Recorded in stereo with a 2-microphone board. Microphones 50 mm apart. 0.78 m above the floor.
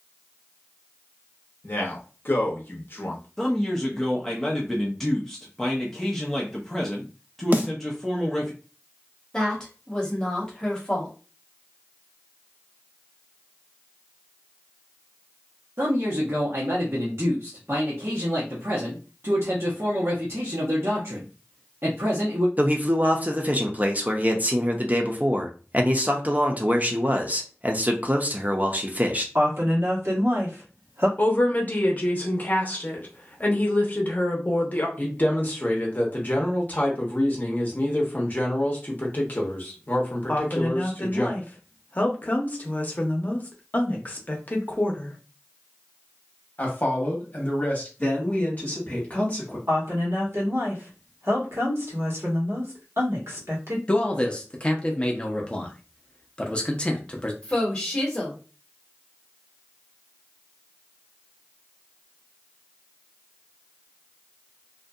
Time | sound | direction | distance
1.6 | a man speaking | 45° left (ahead or behind) | 0.8 m
3.4 | a man speaking | 5° left (ahead or behind) | 0.6 m
7.5 | a snare drum | 35° right (ahead or behind) | 0.6 m
9.3 | a woman speaking | 15° left (ahead or behind) | 1.0 m
15.8 | a man speaking | 60° right (ahead or behind) | 0.8 m
22.6 | a man speaking | 35° right (ahead or behind) | 0.5 m
29.4 | a woman speaking | 60° right (ahead or behind) | 1.3 m
31.2 | a woman speaking | 35° left (ahead or behind) | 0.8 m
35.0 | a man speaking | 35° left (ahead or behind) | 0.9 m
40.3 | a woman speaking | 35° left (ahead or behind) | 0.7 m
46.6 | a man speaking | 35° left (ahead or behind) | 1.0 m
48.0 | a man speaking | 35° left (ahead or behind) | 1.4 m
49.7 | a woman speaking | 60° right (ahead or behind) | 1.4 m
53.9 | a man speaking | 20° left (ahead or behind) | 0.6 m
57.4 | a woman speaking | 20° left (ahead or behind) | 1.1 m